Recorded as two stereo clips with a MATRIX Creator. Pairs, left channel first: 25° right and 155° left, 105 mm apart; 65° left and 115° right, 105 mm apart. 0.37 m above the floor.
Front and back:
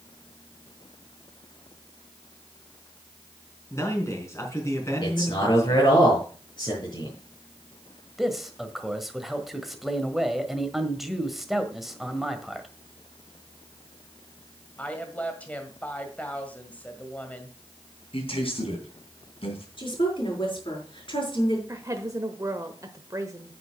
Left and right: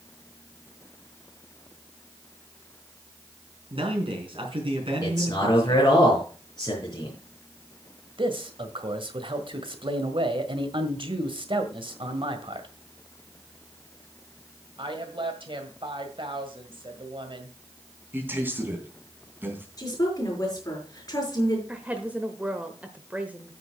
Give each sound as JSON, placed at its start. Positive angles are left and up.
{"t": 3.7, "sound": "a man speaking", "azimuth_deg": -85, "distance_m": 4.0}
{"t": 5.0, "sound": "a man speaking", "azimuth_deg": 15, "distance_m": 4.5}
{"t": 8.2, "sound": "a man speaking", "azimuth_deg": -115, "distance_m": 1.6}
{"t": 14.8, "sound": "a woman speaking", "azimuth_deg": -95, "distance_m": 1.8}
{"t": 18.1, "sound": "a man speaking", "azimuth_deg": -40, "distance_m": 3.5}
{"t": 19.8, "sound": "a woman speaking", "azimuth_deg": 15, "distance_m": 6.0}
{"t": 21.7, "sound": "a woman speaking", "azimuth_deg": -175, "distance_m": 0.9}